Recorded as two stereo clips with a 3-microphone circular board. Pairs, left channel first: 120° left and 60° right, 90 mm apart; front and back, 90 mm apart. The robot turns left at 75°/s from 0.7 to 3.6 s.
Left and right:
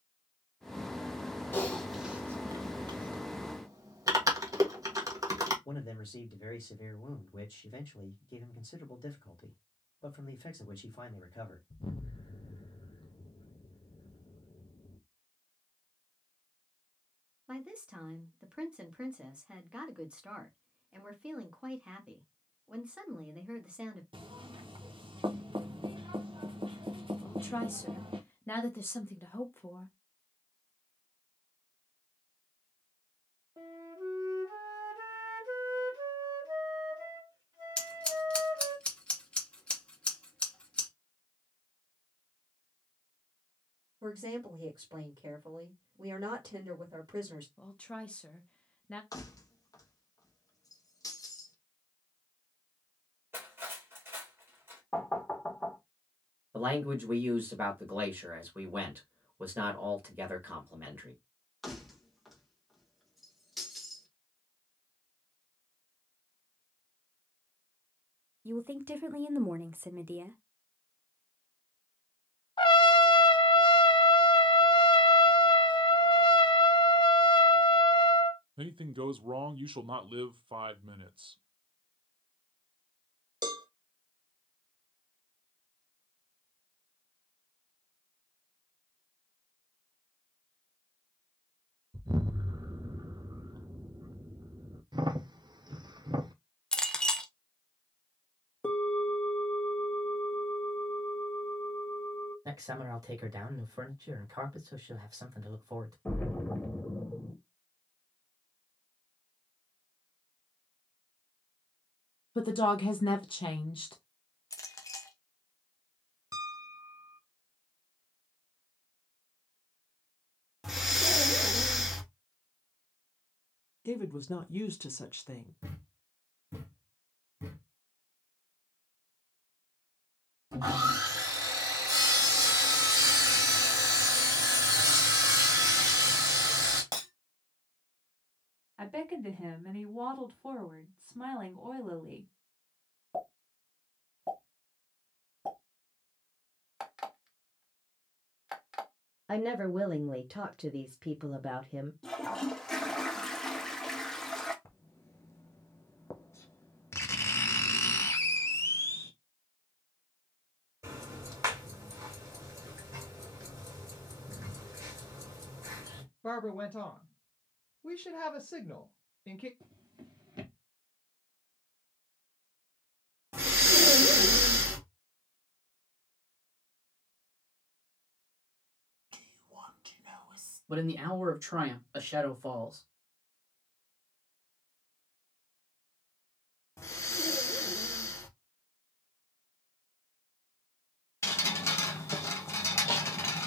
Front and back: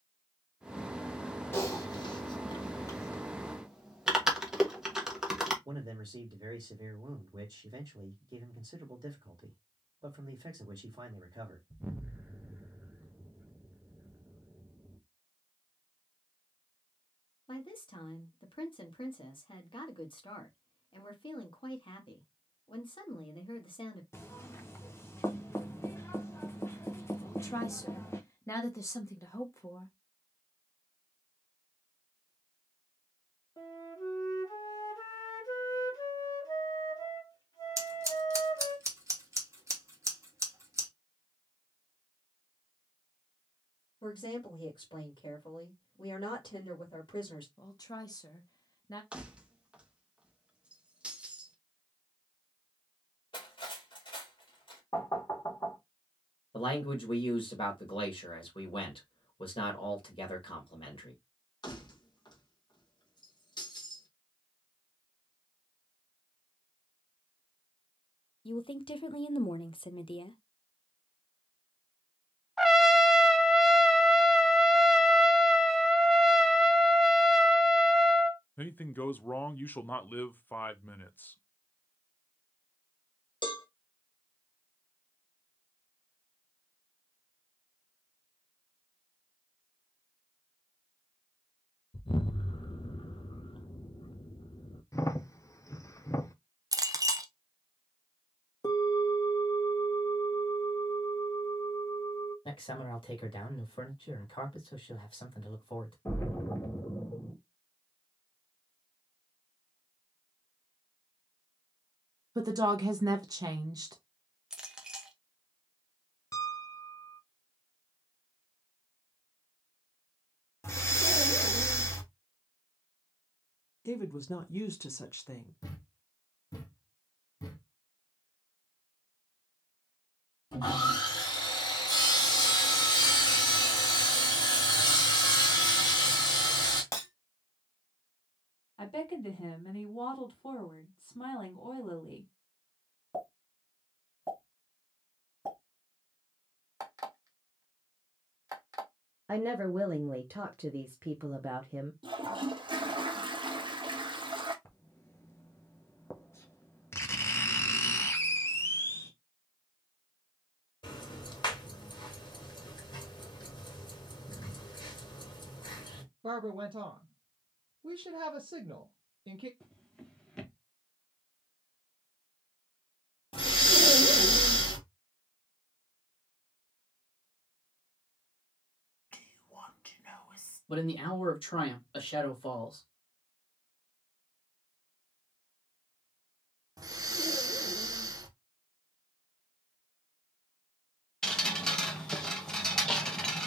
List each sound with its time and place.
1.5 s typing on a keyboard: 60° left, 1.2 m; by 5.5 s 95° right, 1.2 m
5.7 s a man speaking: 145° left, 1.3 m
11.7 s an explosion: 110° left, 0.7 m
17.5 s a woman speaking: 20° left, 1.4 m
24.1 s knocking: 60° right, 0.9 m
27.2 s a woman speaking: 55° left, 1.3 m
33.6 s a flute: 35° right, 1.6 m
37.8 s scissors: 170° right, 1.2 m
44.0 s a woman speaking: 25° right, 2.0 m
47.6 s a woman speaking: 45° left, 1.1 m
49.1 s keys jangling: 110° left, 0.9 m
53.3 s cutlery clinking: straight ahead, 2 m
54.9 s knocking: 45° left, 1.7 m
56.5 s a man speaking: 5° left, 1.8 m
61.6 s keys jangling: 30° left, 1.3 m
68.5 s a woman speaking: 5° left, 0.6 m
72.6 s a trumpet: 95° left, 0.6 m
78.6 s a man speaking: 70° right, 0.5 m
83.4 s a cowbell: 20° right, 1.0 m
91.9 s an explosion: 15° right, 0.5 m
94.9 s a crack: 45° right, 0.5 m
96.7 s a clink: 160° right, 0.6 m
98.6 s a bell: 45° left, 1.5 m
102.5 s a man speaking: 15° right, 2.5 m
106.0 s a splash: 50° left, 2.0 m
112.3 s a woman speaking: 135° left, 0.7 m
114.5 s a clink: 105° left, 0.9 m
116.3 s a piano: 35° right, 0.6 m
120.6 s breathing: 25° left, 1.1 m
123.8 s a woman speaking: 55° left, 0.7 m
125.6 s a thud: 15° right, 1.2 m
130.5 s sawing: 25° right, 2.5 m
136.9 s breaking glass: 40° right, 2 m
138.8 s a woman speaking: 15° left, 1.9 m
143.1 s a pop: 120° right, 2 m
146.8 s an alarm clock: 140° right, 1.3 m
149.3 s a woman speaking: 130° right, 0.6 m
152.0 s a toilet flushing: 155° right, 0.8 m
154.7 s writing: 60° left, 0.8 m
160.8 s ticking: 10° right, 2.5 m
166.2 s a woman speaking: 170° right, 0.8 m
169.6 s a drawer: 80° right, 1.2 m
173.3 s breathing: 5° left, 1.5 m
179.1 s whispering: 70° right, 1.0 m
180.7 s a man speaking: 5° right, 2 m
186.8 s breathing: 165° left, 0.7 m
191.2 s dripping: 80° left, 0.9 m